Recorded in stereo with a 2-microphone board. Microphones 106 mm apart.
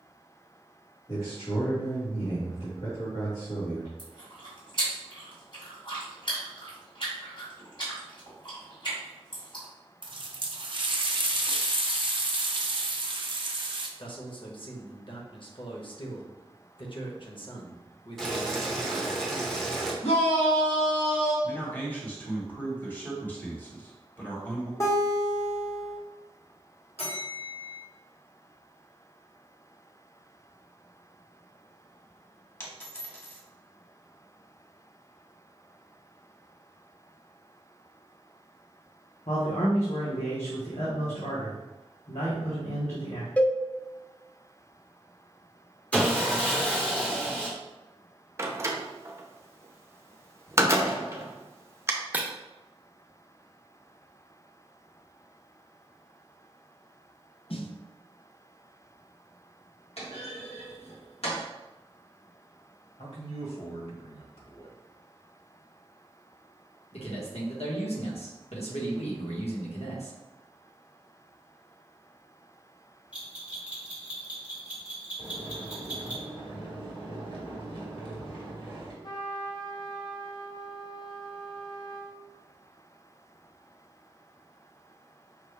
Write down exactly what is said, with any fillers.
The extraordinary meaning of the Petrograd Soviet. Thus also sin and darkness follow still the church and sun with no! Men are anxious to improve their circumstances, but are unwilling. While the armies were engaged with the utmost ardor, night put an end to the act. How can you afford to bring up the way? The cadets think that they're using us, but it's really we who are using the cadets.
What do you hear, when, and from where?
1.1 s a man speaking: 90° left, 1.8 m
4.0 s chewing: 60° left (ahead or behind), 2 m
10.0 s a running tap: 50° right (ahead or behind), 0.5 m
14.0 s a man speaking: 55° left (ahead or behind), 0.8 m
18.2 s boiling: 5° left (ahead or behind), 0.9 m
20.0 s a shout: 75° left (ahead or behind), 0.9 m
21.4 s a man speaking: 20° left (ahead or behind), 1.3 m
24.8 s a guitar: 30° left (ahead or behind), 1.1 m
27.0 s a bell: 70° left (ahead or behind), 1.0 m
32.6 s a dropped coin: 20° left (ahead or behind), 1.2 m
39.3 s a man speaking: 90° left, 1.1 m
43.4 s a cowbell: 15° left (ahead or behind), 0.6 m
45.9 s sawing: 10° left (ahead or behind), 1.1 m
48.4 s a door slam: 25° right (ahead or behind), 0.5 m
52.1 s breaking glass: 15° right (ahead or behind), 0.6 m
57.5 s a snare drum: 60° left (ahead or behind), 0.5 m
60.0 s a clunk: 75° left (ahead or behind), 1.5 m
63.0 s a man speaking: 60° left (ahead or behind), 1.5 m
66.9 s a man speaking: 80° left, 1.4 m
73.1 s a bell: 10° right (ahead or behind), 1.2 m
75.2 s boiling: 60° left (ahead or behind), 1.6 m
79.0 s a trumpet: 45° left (ahead or behind), 0.6 m